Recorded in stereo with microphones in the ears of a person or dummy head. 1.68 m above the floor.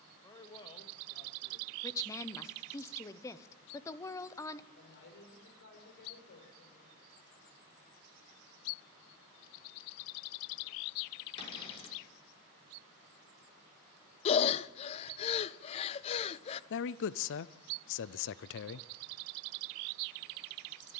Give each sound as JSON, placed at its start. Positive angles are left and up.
{"t": 0.2, "sound": "a man speaking", "side_deg": 15, "distance_m": 2.0}
{"t": 1.8, "sound": "a woman speaking", "side_deg": 15, "distance_m": 1.0}
{"t": 4.8, "sound": "a woman speaking", "side_deg": 65, "distance_m": 5.0}
{"t": 11.4, "sound": "a cupboard door", "side_deg": 30, "distance_m": 6.0}
{"t": 14.2, "sound": "breathing", "side_deg": 35, "distance_m": 0.6}
{"t": 16.7, "sound": "a man speaking", "side_deg": 65, "distance_m": 0.6}